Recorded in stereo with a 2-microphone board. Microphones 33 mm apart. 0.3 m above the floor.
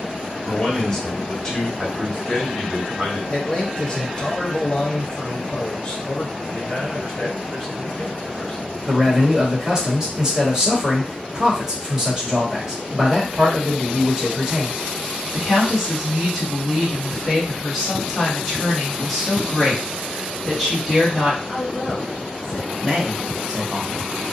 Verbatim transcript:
For one instant, the two had pretended to kind of... At length, it's intolerable longing for repose. Over the revenue of the customs, instead of suffering, profits from such drawbacks by that part of the duty which it retained. The Countess's need to believe in the faith of her sometime attorney was so great that she dared not... Oh, no. Nay, said Honker.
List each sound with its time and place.
0.5 s a man speaking: 20° left (ahead or behind), 1.6 m
1.8 s a man speaking: 15° right (ahead or behind), 1.9 m
3.3 s a man speaking: 20° left (ahead or behind), 0.9 m
6.4 s a man speaking: 25° left (ahead or behind), 1.6 m
8.9 s a man speaking: 20° right (ahead or behind), 1.2 m
15.3 s a woman speaking: centre (ahead or behind), 1.6 m
21.5 s a woman speaking: 15° left (ahead or behind), 1.1 m
22.8 s a man speaking: 25° right (ahead or behind), 1.0 m